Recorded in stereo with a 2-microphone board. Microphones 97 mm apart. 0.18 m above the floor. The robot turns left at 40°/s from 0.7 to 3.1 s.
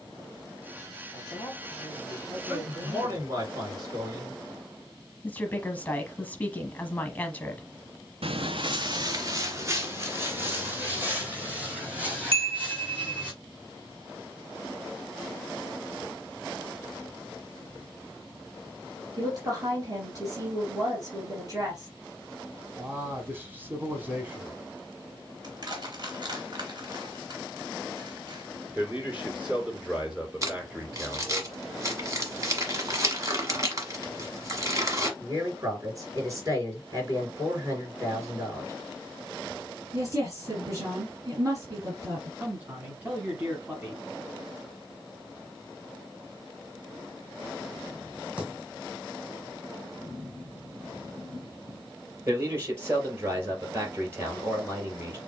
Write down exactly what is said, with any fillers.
Good morning, my fine Stonian. Mister Bickersdyke was speaking as Mike entered. He looked behind him to see who it was who had been addressed. Ah, this is civilization. Their leadership seldom dries up a factory town. Yearly profits, it is stated, have been four hundred thousand dollars. Yes, yes, said Rajan. It must be the pup. Come, Tommy, tell your dear puppy. Their leadership seldom dries up a factory town or a mining region.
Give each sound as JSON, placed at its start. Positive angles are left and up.
{"t": 1.1, "sound": "a man speaking", "azimuth_deg": 55, "distance_m": 3.5}
{"t": 2.5, "sound": "a man speaking", "side_deg": -10, "distance_m": 2.5}
{"t": 5.2, "sound": "a woman speaking", "side_deg": 20, "distance_m": 1.0}
{"t": 8.2, "sound": "footsteps", "side_deg": -75, "distance_m": 0.6}
{"t": 12.3, "sound": "a chime", "side_deg": -80, "distance_m": 1.2}
{"t": 19.2, "sound": "a woman speaking", "side_deg": -40, "distance_m": 3.0}
{"t": 22.8, "sound": "a man speaking", "side_deg": -20, "distance_m": 1.1}
{"t": 25.4, "sound": "crushing", "side_deg": -45, "distance_m": 2.0}
{"t": 28.8, "sound": "a man speaking", "side_deg": -15, "distance_m": 2.5}
{"t": 30.4, "sound": "crumpling", "side_deg": -35, "distance_m": 1.4}
{"t": 35.2, "sound": "a man speaking", "side_deg": -35, "distance_m": 3.0}
{"t": 39.9, "sound": "a woman speaking", "side_deg": -35, "distance_m": 3.0}
{"t": 42.4, "sound": "a man speaking", "side_deg": -15, "distance_m": 1.2}
{"t": 48.4, "sound": "a dropped coin", "side_deg": -10, "distance_m": 2.5}
{"t": 52.3, "sound": "a man speaking", "side_deg": -25, "distance_m": 3.5}